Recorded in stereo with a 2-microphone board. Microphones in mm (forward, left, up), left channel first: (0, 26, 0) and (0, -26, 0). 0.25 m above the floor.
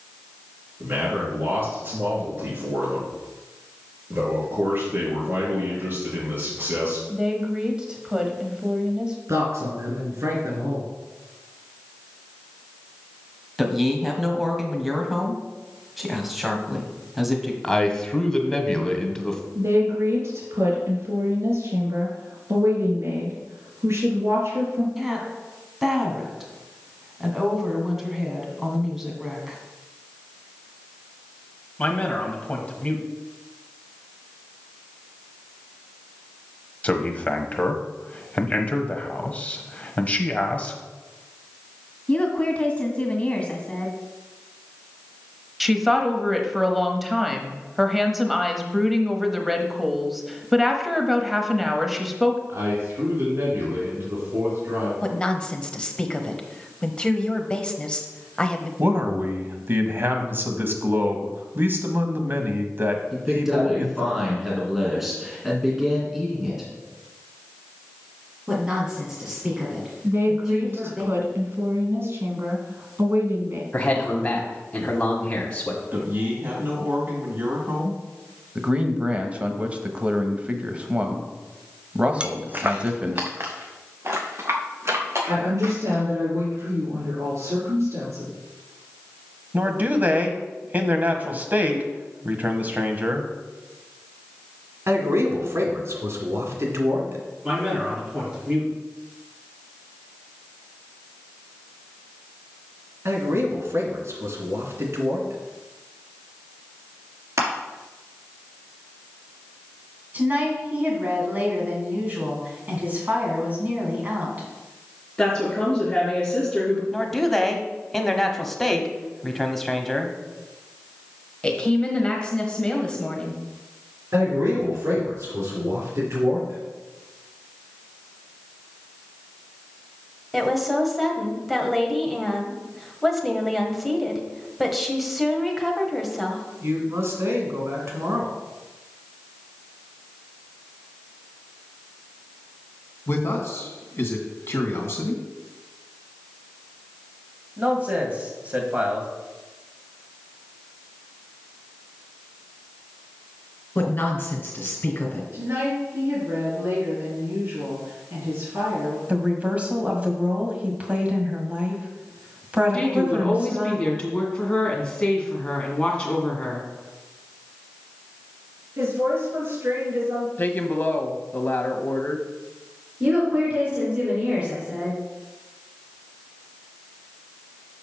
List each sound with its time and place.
0.8 s a man speaking: 50° right (ahead or behind), 4.5 m
7.1 s a woman speaking: 15° right (ahead or behind), 1.5 m
9.3 s a man speaking: 65° right (ahead or behind), 3.5 m
13.6 s a man speaking: centre (ahead or behind), 1.5 m
17.6 s a man speaking: 15° left (ahead or behind), 1.3 m
19.6 s a woman speaking: 65° right (ahead or behind), 3.5 m
25.0 s a woman speaking: 5° right (ahead or behind), 2 m
31.8 s a man speaking: 30° left (ahead or behind), 1.6 m
36.8 s a man speaking: 30° left (ahead or behind), 1.0 m
42.1 s a woman speaking: 25° left (ahead or behind), 1.9 m
45.6 s a woman speaking: centre (ahead or behind), 1.0 m
52.5 s a man speaking: 55° right (ahead or behind), 3 m
55.0 s a woman speaking: 20° left (ahead or behind), 0.9 m
58.8 s a man speaking: 45° right (ahead or behind), 1.2 m
63.1 s a man speaking: 5° right (ahead or behind), 2.5 m
68.5 s a woman speaking: 20° right (ahead or behind), 2.5 m
70.0 s a woman speaking: 55° right (ahead or behind), 2.5 m
73.7 s a man speaking: 25° left (ahead or behind), 1.3 m
75.9 s a man speaking: 50° right (ahead or behind), 1.8 m
78.5 s a man speaking: 25° right (ahead or behind), 1.0 m
82.2 s footsteps: 20° right (ahead or behind), 0.6 m; by 86.1 s 65° right (ahead or behind), 4 m
85.3 s a woman speaking: 70° right (ahead or behind), 4 m
89.5 s a man speaking: 35° right (ahead or behind), 1.1 m
94.9 s a man speaking: 60° right (ahead or behind), 2 m
97.4 s a man speaking: 20° right (ahead or behind), 3.5 m
103.0 s a man speaking: 65° right (ahead or behind), 2 m
107.4 s crushing: 75° right (ahead or behind), 3 m
110.1 s a woman speaking: 35° right (ahead or behind), 2.5 m
115.2 s a woman speaking: 15° left (ahead or behind), 3 m
116.9 s a man speaking: 5° left (ahead or behind), 1.2 m
121.4 s a woman speaking: 20° left (ahead or behind), 1.3 m
124.1 s a man speaking: 65° right (ahead or behind), 4 m
130.3 s a woman speaking: centre (ahead or behind), 1.4 m
136.6 s a man speaking: 55° right (ahead or behind), 2.5 m
143.1 s a man speaking: 55° left (ahead or behind), 1.9 m
147.6 s a man speaking: 30° right (ahead or behind), 1.9 m
153.8 s a woman speaking: 40° left (ahead or behind), 2.5 m
155.3 s a woman speaking: 60° right (ahead or behind), 4.5 m
159.1 s a woman speaking: 30° right (ahead or behind), 1.8 m
162.7 s a woman speaking: 20° left (ahead or behind), 2.5 m
168.8 s a woman speaking: 55° right (ahead or behind), 4 m
170.4 s a woman speaking: 45° left (ahead or behind), 1.2 m
173.0 s a woman speaking: 20° right (ahead or behind), 3.5 m